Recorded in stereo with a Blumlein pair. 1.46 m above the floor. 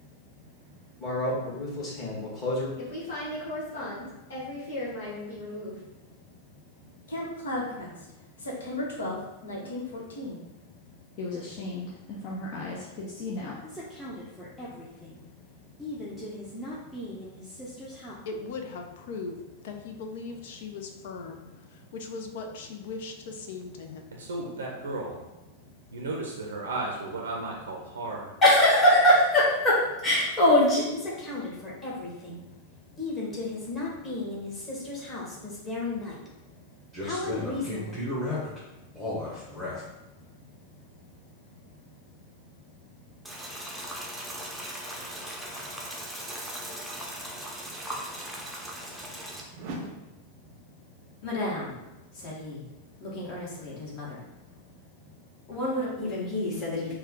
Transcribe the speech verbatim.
Tomorrow, a ruthless hand will close her. If we find they correspond, every fear of mine will be removed. Camp Cloudcrest, September twelfth, nineteen fourteen. It was ashamed, and from her eyes could see now. This accounted for everything, even to his not being in his sister's house. It would have proved that he believed she was firm, which was what she wished to seem to him. And so that girl, you noticed that her eyes were what I might call hard. Oh, this accounted for everything, even to his not being in his sister's house this very night. Just How then up came Peter Rabbit, all out of breath. Madame, said he, looking earnestly at his mother. One would have even he said that he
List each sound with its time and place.
1.0 s a man speaking: 25° left, 1.7 m
2.8 s a woman speaking: 70° left, 1.3 m
7.1 s a woman speaking: 70° left, 1.2 m
11.2 s a woman speaking: 40° left, 0.7 m
13.6 s a woman speaking: 10° left, 0.8 m
18.2 s a woman speaking: 55° left, 0.6 m
24.1 s a man speaking: 65° right, 0.6 m
28.4 s a giggle: 20° left, 1.5 m
30.9 s a woman speaking: 20° left, 1.6 m
36.9 s a man speaking: 15° left, 1.4 m
43.2 s boiling: 5° right, 0.7 m
49.5 s a whoosh: 45° right, 0.6 m
51.2 s a woman speaking: 40° left, 1.6 m
56.0 s a woman speaking: 30° left, 1.9 m